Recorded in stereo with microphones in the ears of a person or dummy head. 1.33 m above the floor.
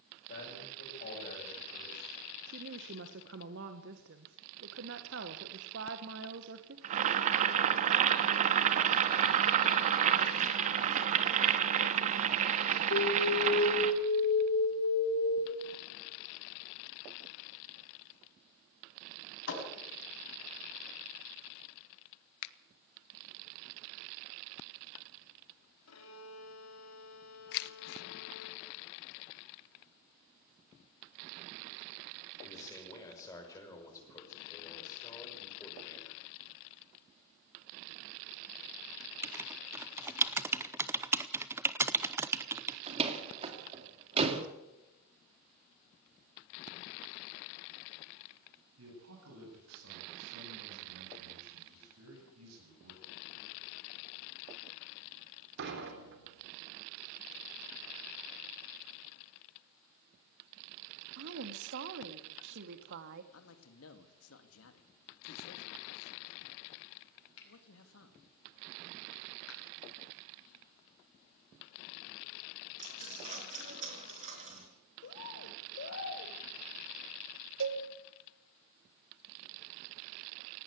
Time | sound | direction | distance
0.3 | a man speaking | 45° left (ahead or behind) | 7 m
2.5 | a woman speaking | 60° right (ahead or behind) | 1.3 m
6.8 | boiling | 45° right (ahead or behind) | 1.1 m
12.9 | an alarm | 80° left | 2.5 m
19.5 | a thud | 70° left (ahead or behind) | 4.5 m
22.4 | a finger snap | 60° left (ahead or behind) | 1.0 m
25.9 | a violin | 80° left | 2.5 m
27.5 | keys jangling | 60° left (ahead or behind) | 0.7 m
32.4 | a man speaking | 25° left (ahead or behind) | 5 m
39.2 | writing | 15° right (ahead or behind) | 0.6 m
42.9 | a door slam | 30° right (ahead or behind) | 2 m
48.8 | a man speaking | 85° right | 7.5 m
55.6 | dishes clattering | 70° right (ahead or behind) | 3 m
61.2 | a woman speaking | 70° right (ahead or behind) | 1.9 m
63.3 | a man speaking | 80° left | 2.5 m
67.4 | cutlery clinking | 80° left | 5 m
72.8 | a dropped coin | 40° right (ahead or behind) | 4.5 m
75.0 | a bird | 70° left (ahead or behind) | 2.5 m
77.6 | a cowbell | 65° right (ahead or behind) | 1.3 m